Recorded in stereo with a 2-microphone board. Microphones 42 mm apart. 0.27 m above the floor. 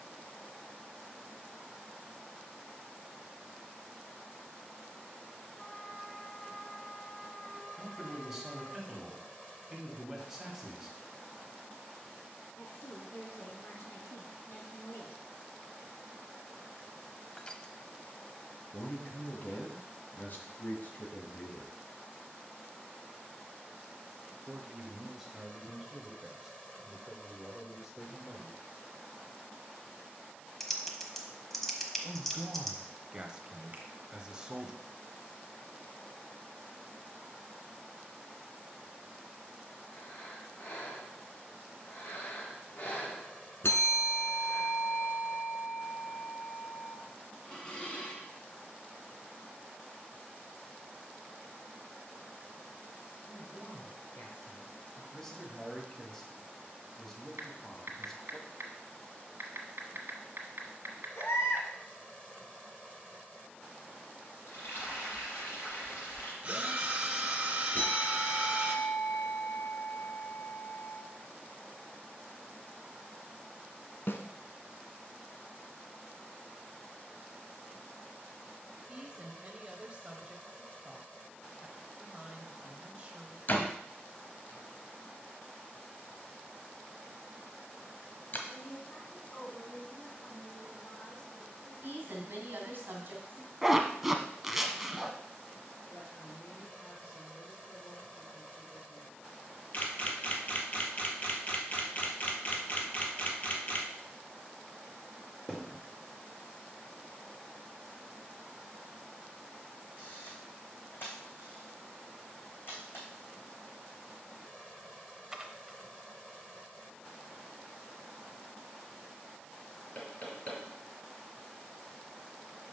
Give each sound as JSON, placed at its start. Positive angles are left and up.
{"t": 5.6, "sound": "a trumpet", "side_deg": 20, "distance_m": 0.9}
{"t": 7.8, "sound": "a man speaking", "side_deg": -10, "distance_m": 1.9}
{"t": 12.6, "sound": "a woman speaking", "side_deg": 65, "distance_m": 2.5}
{"t": 17.4, "sound": "crushing", "side_deg": 20, "distance_m": 0.5}
{"t": 18.7, "sound": "a man speaking", "side_deg": 45, "distance_m": 1.9}
{"t": 24.5, "sound": "a man speaking", "side_deg": -10, "distance_m": 1.0}
{"t": 30.6, "sound": "typing on a keyboard", "side_deg": 5, "distance_m": 1.2}
{"t": 32.0, "sound": "a man speaking", "side_deg": -20, "distance_m": 1.0}
{"t": 33.7, "sound": "a finger snap", "side_deg": -40, "distance_m": 1.7}
{"t": 39.9, "sound": "breathing", "side_deg": 45, "distance_m": 2.5}
{"t": 43.6, "sound": "a bell", "side_deg": 75, "distance_m": 1.0}
{"t": 47.4, "sound": "dishes clattering", "side_deg": 25, "distance_m": 1.6}
{"t": 53.2, "sound": "a man speaking", "side_deg": 70, "distance_m": 4.5}
{"t": 55.1, "sound": "a man speaking", "side_deg": 5, "distance_m": 1.7}
{"t": 57.4, "sound": "typing on a keyboard", "side_deg": -65, "distance_m": 1.3}
{"t": 61.1, "sound": "a baby crying", "side_deg": 75, "distance_m": 1.5}
{"t": 64.5, "sound": "frying", "side_deg": 70, "distance_m": 4.0}
{"t": 66.4, "sound": "a drill", "side_deg": -30, "distance_m": 1.7}
{"t": 67.8, "sound": "a bell", "side_deg": 45, "distance_m": 1.8}
{"t": 74.1, "sound": "a snare drum", "side_deg": 60, "distance_m": 0.9}
{"t": 78.9, "sound": "a woman speaking", "side_deg": -25, "distance_m": 0.9}
{"t": 83.5, "sound": "a door slam", "side_deg": 45, "distance_m": 1.3}
{"t": 88.5, "sound": "a woman speaking", "side_deg": 30, "distance_m": 2.5}
{"t": 91.8, "sound": "a woman speaking", "side_deg": -55, "distance_m": 2.5}
{"t": 93.6, "sound": "a zipper", "side_deg": -10, "distance_m": 0.8}
{"t": 95.9, "sound": "a woman speaking", "side_deg": 70, "distance_m": 4.5}
{"t": 99.7, "sound": "a camera shutter", "side_deg": 35, "distance_m": 1.5}
{"t": 105.5, "sound": "a thud", "side_deg": 5, "distance_m": 2.0}
{"t": 110.0, "sound": "a camera shutter", "side_deg": 55, "distance_m": 3.5}
{"t": 115.3, "sound": "dishes clattering", "side_deg": -15, "distance_m": 0.8}
{"t": 120.0, "sound": "knocking", "side_deg": 35, "distance_m": 4.0}